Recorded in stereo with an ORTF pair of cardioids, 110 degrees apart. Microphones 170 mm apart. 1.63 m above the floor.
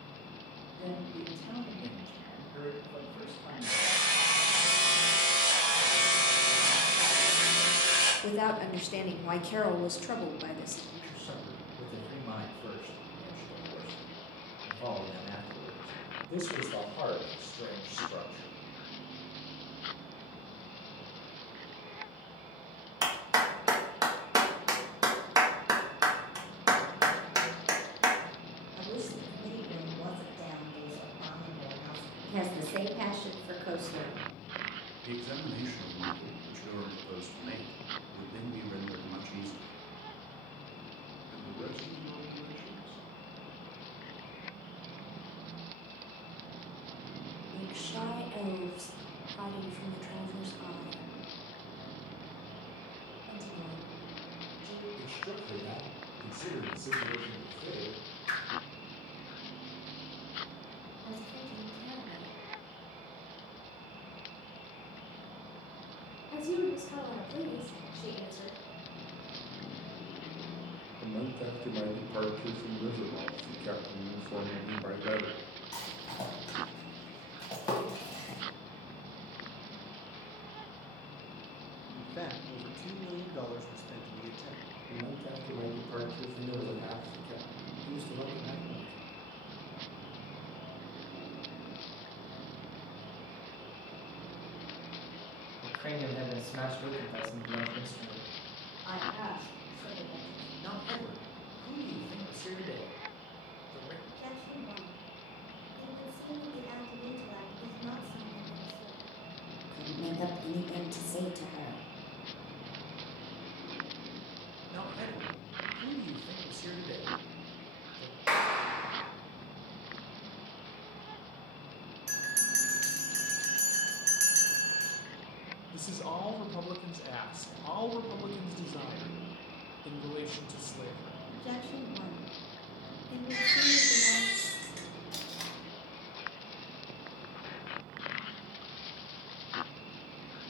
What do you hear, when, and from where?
0.7 s a man speaking: 25° right, 1.8 m
3.6 s hammering: 25° right, 1.4 m
8.2 s a woman speaking: 55° left, 0.6 m
10.9 s a man speaking: 10° left, 1.3 m
16.3 s a man speaking: 55° left, 0.9 m
23.0 s a clap: 20° right, 0.8 m
28.8 s a woman speaking: 35° right, 1.9 m
32.2 s a woman speaking: 50° right, 1.0 m
35.0 s a man speaking: 70° right, 1.0 m
41.3 s a man speaking: 10° left, 1.3 m
47.5 s a woman speaking: straight ahead, 1.1 m
53.3 s a woman speaking: 60° right, 1.2 m
55.0 s a man speaking: 40° right, 2 m
56.9 s a whoosh: 50° left, 0.9 m
61.0 s a woman speaking: 65° right, 1.4 m
66.3 s a woman speaking: 25° left, 1.0 m
71.0 s a man speaking: 10° right, 1.1 m
75.7 s a rattle: 25° left, 1.3 m
81.9 s a man speaking: 15° left, 0.7 m
84.9 s a man speaking: straight ahead, 2 m
86.3 s a man speaking: 30° right, 0.9 m
95.6 s a man speaking: 5° left, 1.8 m
98.8 s a woman speaking: 10° right, 2 m
100.6 s a man speaking: 5° left, 1.2 m
104.0 s a woman speaking: 40° right, 1.4 m
109.7 s a woman speaking: 40° left, 0.9 m
114.7 s a man speaking: 70° right, 0.6 m
118.3 s a clap: 5° right, 0.9 m
122.1 s a bell: 40° right, 0.9 m
125.7 s a man speaking: 30° left, 0.5 m
131.3 s a woman speaking: 35° left, 0.7 m
133.3 s a baby crying: 5° left, 1.2 m
135.1 s tape being pulled: straight ahead, 0.9 m